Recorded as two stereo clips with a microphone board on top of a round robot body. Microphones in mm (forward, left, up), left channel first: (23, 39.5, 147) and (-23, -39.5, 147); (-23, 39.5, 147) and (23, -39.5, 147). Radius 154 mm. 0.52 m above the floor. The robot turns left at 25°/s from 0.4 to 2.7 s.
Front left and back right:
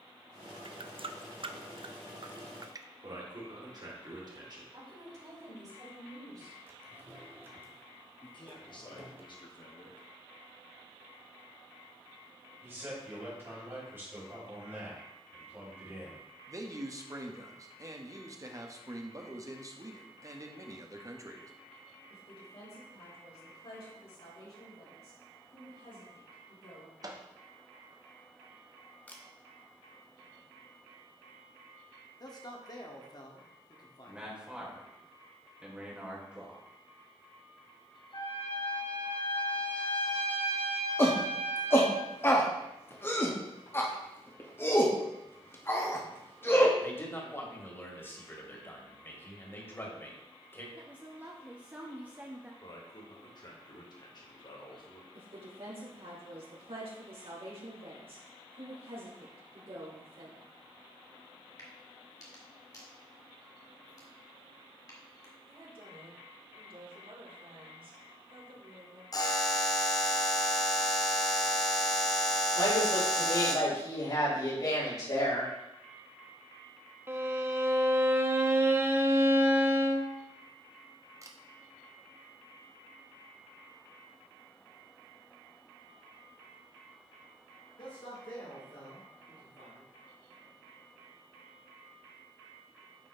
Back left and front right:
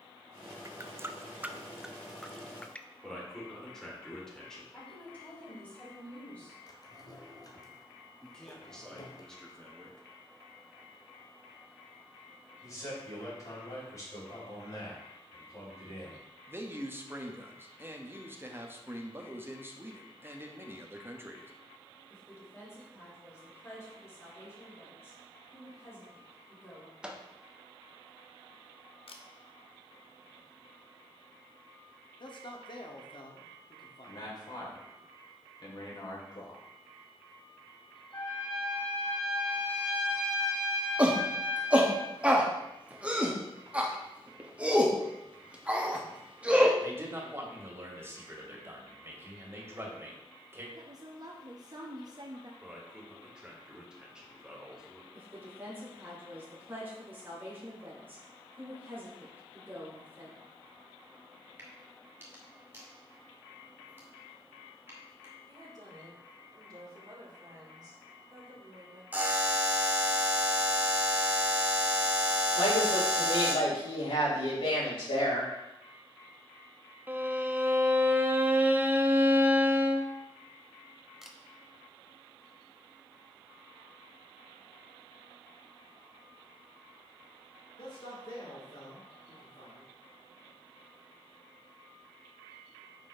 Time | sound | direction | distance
0.7 | a running tap | 115° right | 0.6 m
3.0 | a man speaking | 155° right | 2.5 m
4.7 | a woman speaking | 165° right | 4 m
6.7 | a drawer | 170° left | 0.9 m
8.2 | a man speaking | 35° left | 1.5 m
12.6 | a man speaking | 175° left | 3.5 m
16.5 | a man speaking | 110° right | 1.3 m
22.1 | a woman speaking | 60° left | 3.5 m
27.0 | a microwave | 135° right | 1.1 m
29.1 | a camera shutter | 135° left | 0.8 m
32.2 | a man speaking | 100° left | 1.7 m
34.0 | a man speaking | 160° left | 2.5 m
38.1 | a trumpet | 65° left | 3 m
41.0 | a shout | 10° left | 1.3 m
46.8 | a man speaking | straight ahead | 2.5 m
50.8 | a woman speaking | 60° right | 1.2 m
52.6 | a man speaking | 20° left | 2 m
55.1 | a woman speaking | 130° right | 3 m
61.6 | a crack | 5° left | 1.9 m
65.5 | a woman speaking | 105° right | 3 m
69.1 | a buzzer | 10° left | 1.1 m
72.5 | a woman speaking | 105° left | 4 m
77.1 | a violin | 100° right | 0.9 m
81.2 | a camera shutter | 145° right | 1.2 m
87.8 | a man speaking | 90° left | 2.5 m